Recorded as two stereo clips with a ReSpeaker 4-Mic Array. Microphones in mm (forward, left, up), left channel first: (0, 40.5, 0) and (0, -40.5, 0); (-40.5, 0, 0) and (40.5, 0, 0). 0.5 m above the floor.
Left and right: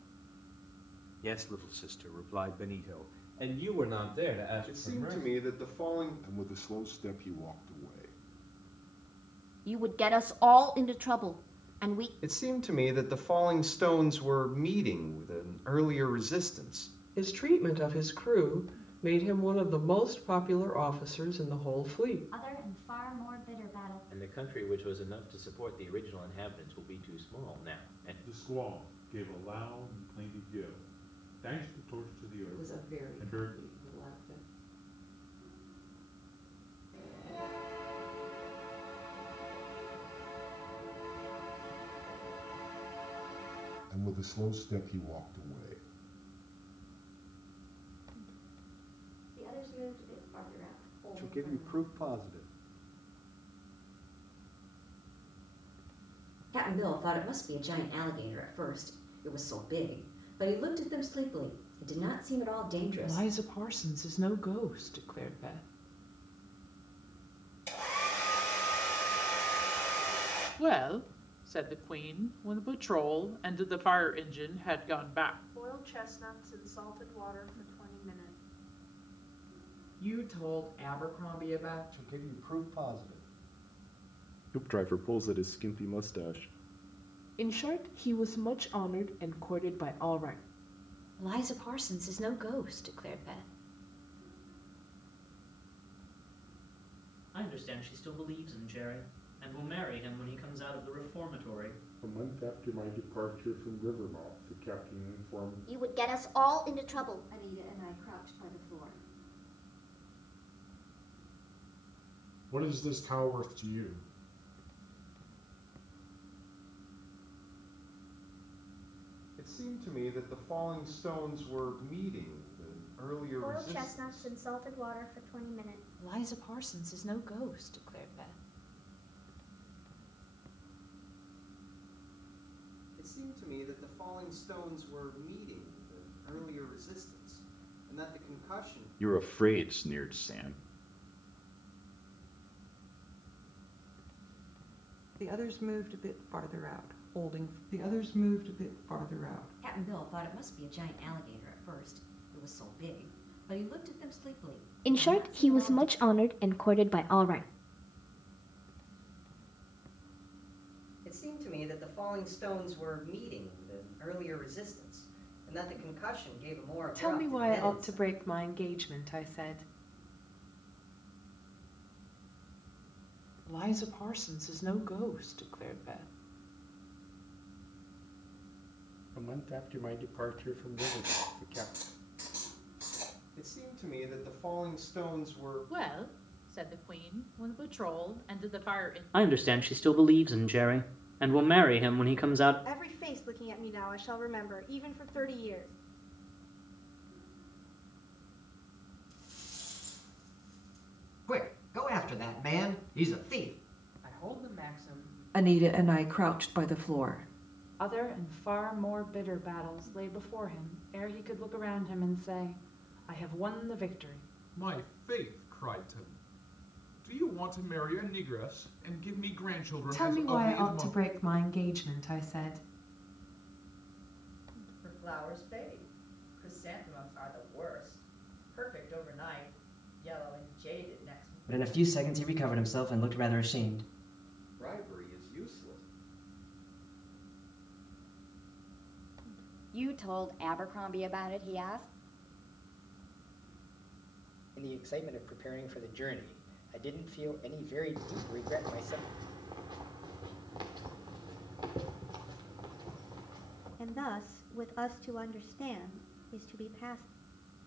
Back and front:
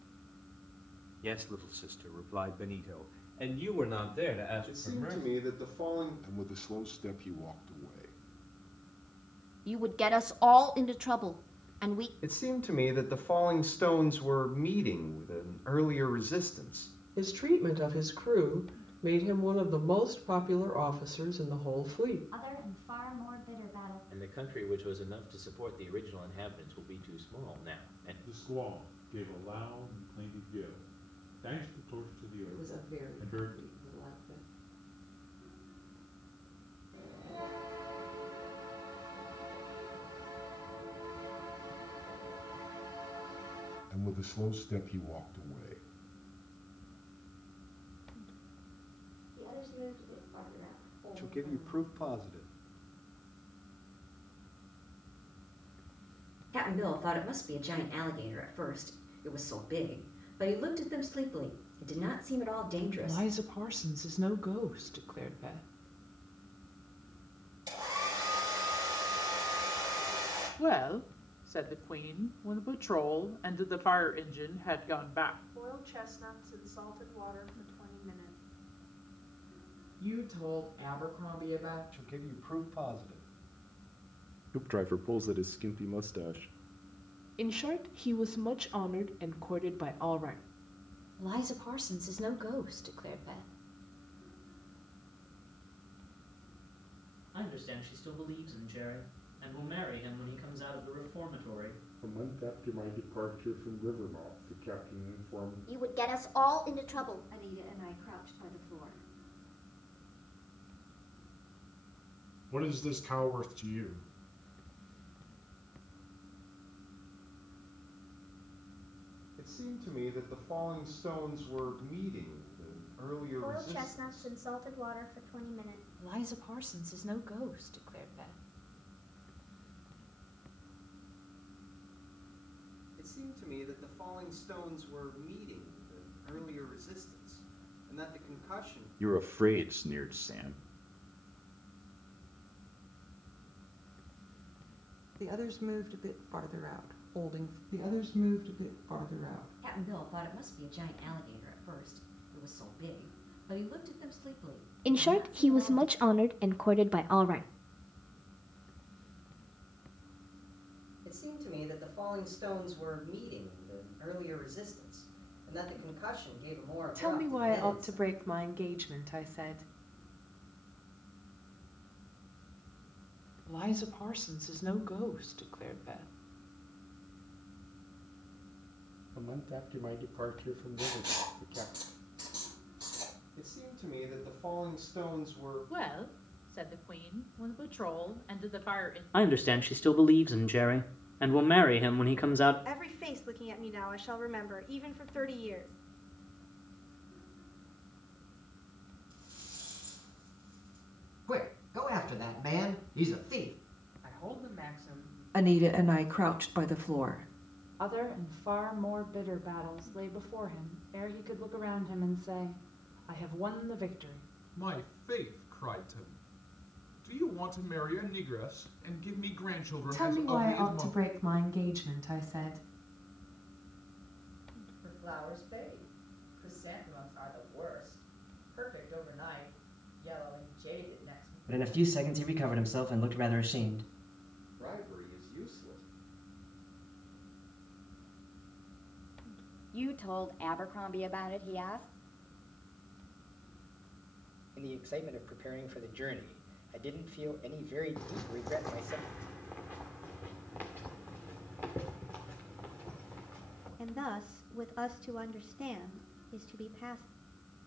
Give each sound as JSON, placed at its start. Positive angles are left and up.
{"t": 1.2, "sound": "a man speaking", "azimuth_deg": 65, "distance_m": 0.9}
{"t": 4.7, "sound": "a man speaking", "azimuth_deg": 15, "distance_m": 7.0}
{"t": 6.2, "sound": "a man speaking", "azimuth_deg": 110, "distance_m": 1.1}
{"t": 9.7, "sound": "a woman speaking", "azimuth_deg": -65, "distance_m": 0.8}
{"t": 12.2, "sound": "a man speaking", "azimuth_deg": -165, "distance_m": 1.2}
{"t": 17.2, "sound": "a woman speaking", "azimuth_deg": 15, "distance_m": 1.9}
{"t": 22.3, "sound": "a woman speaking", "azimuth_deg": 40, "distance_m": 4.0}
{"t": 24.1, "sound": "a man speaking", "azimuth_deg": 30, "distance_m": 1.4}
{"t": 28.2, "sound": "a man speaking", "azimuth_deg": -5, "distance_m": 2.5}
{"t": 32.5, "sound": "a woman speaking", "azimuth_deg": 0, "distance_m": 8.5}
{"t": 36.9, "sound": "a bell", "azimuth_deg": 40, "distance_m": 4.5}
{"t": 43.9, "sound": "a man speaking", "azimuth_deg": -100, "distance_m": 1.5}
{"t": 49.4, "sound": "a woman speaking", "azimuth_deg": 20, "distance_m": 8.5}
{"t": 51.2, "sound": "a man speaking", "azimuth_deg": -90, "distance_m": 0.9}
{"t": 56.5, "sound": "a woman speaking", "azimuth_deg": -50, "distance_m": 6.0}
{"t": 63.0, "sound": "a woman speaking", "azimuth_deg": 50, "distance_m": 1.1}
{"t": 67.7, "sound": "a hair dryer", "azimuth_deg": 30, "distance_m": 5.0}
{"t": 70.6, "sound": "a woman speaking", "azimuth_deg": 175, "distance_m": 0.8}
{"t": 75.5, "sound": "a woman speaking", "azimuth_deg": 35, "distance_m": 3.5}
{"t": 80.0, "sound": "a woman speaking", "azimuth_deg": 30, "distance_m": 6.5}
{"t": 81.9, "sound": "a man speaking", "azimuth_deg": -70, "distance_m": 3.0}
{"t": 84.5, "sound": "a man speaking", "azimuth_deg": 45, "distance_m": 0.8}
{"t": 87.4, "sound": "a woman speaking", "azimuth_deg": 75, "distance_m": 1.1}
{"t": 91.2, "sound": "a woman speaking", "azimuth_deg": -5, "distance_m": 2.0}
{"t": 97.3, "sound": "a man speaking", "azimuth_deg": 10, "distance_m": 6.0}
{"t": 102.0, "sound": "a man speaking", "azimuth_deg": -15, "distance_m": 3.5}
{"t": 105.7, "sound": "a woman speaking", "azimuth_deg": 155, "distance_m": 1.3}
{"t": 107.3, "sound": "a woman speaking", "azimuth_deg": -35, "distance_m": 9.0}
{"t": 112.5, "sound": "a man speaking", "azimuth_deg": -80, "distance_m": 3.5}
{"t": 119.4, "sound": "a man speaking", "azimuth_deg": -15, "distance_m": 2.5}
{"t": 123.4, "sound": "a woman speaking", "azimuth_deg": -30, "distance_m": 2.0}
{"t": 126.0, "sound": "a woman speaking", "azimuth_deg": 60, "distance_m": 1.8}
{"t": 133.0, "sound": "a man speaking", "azimuth_deg": -45, "distance_m": 5.0}
{"t": 139.0, "sound": "a man speaking", "azimuth_deg": 30, "distance_m": 0.9}
{"t": 145.2, "sound": "a woman speaking", "azimuth_deg": -30, "distance_m": 1.1}
{"t": 147.7, "sound": "a woman speaking", "azimuth_deg": 5, "distance_m": 3.5}
{"t": 149.6, "sound": "a woman speaking", "azimuth_deg": -5, "distance_m": 4.5}
{"t": 154.8, "sound": "a woman speaking", "azimuth_deg": 50, "distance_m": 0.7}
{"t": 161.1, "sound": "a man speaking", "azimuth_deg": 20, "distance_m": 8.0}
{"t": 166.9, "sound": "a woman speaking", "azimuth_deg": 35, "distance_m": 1.1}
{"t": 173.5, "sound": "a woman speaking", "azimuth_deg": 120, "distance_m": 1.6}
{"t": 179.2, "sound": "a man speaking", "azimuth_deg": 10, "distance_m": 3.0}
{"t": 180.8, "sound": "writing", "azimuth_deg": -25, "distance_m": 5.0}
{"t": 183.4, "sound": "a man speaking", "azimuth_deg": -10, "distance_m": 8.0}
{"t": 185.7, "sound": "a woman speaking", "azimuth_deg": -150, "distance_m": 1.3}
{"t": 189.1, "sound": "a man speaking", "azimuth_deg": -140, "distance_m": 0.8}
{"t": 192.7, "sound": "a woman speaking", "azimuth_deg": 85, "distance_m": 1.4}
{"t": 199.1, "sound": "a rattle", "azimuth_deg": 0, "distance_m": 6.0}
{"t": 201.3, "sound": "a man speaking", "azimuth_deg": 35, "distance_m": 4.5}
{"t": 204.0, "sound": "a man speaking", "azimuth_deg": -45, "distance_m": 3.0}
{"t": 205.3, "sound": "a woman speaking", "azimuth_deg": -40, "distance_m": 1.2}
{"t": 207.8, "sound": "a woman speaking", "azimuth_deg": 10, "distance_m": 2.0}
{"t": 214.6, "sound": "a man speaking", "azimuth_deg": 135, "distance_m": 2.0}
{"t": 219.9, "sound": "a woman speaking", "azimuth_deg": 45, "distance_m": 3.5}
{"t": 224.8, "sound": "a woman speaking", "azimuth_deg": 25, "distance_m": 5.5}
{"t": 231.5, "sound": "a man speaking", "azimuth_deg": 55, "distance_m": 3.0}
{"t": 234.6, "sound": "a man speaking", "azimuth_deg": 15, "distance_m": 7.0}
{"t": 239.7, "sound": "a woman speaking", "azimuth_deg": -145, "distance_m": 0.8}
{"t": 244.6, "sound": "a man speaking", "azimuth_deg": 60, "distance_m": 1.9}
{"t": 248.0, "sound": "footsteps", "azimuth_deg": -105, "distance_m": 0.9}
{"t": 253.8, "sound": "a woman speaking", "azimuth_deg": 65, "distance_m": 1.3}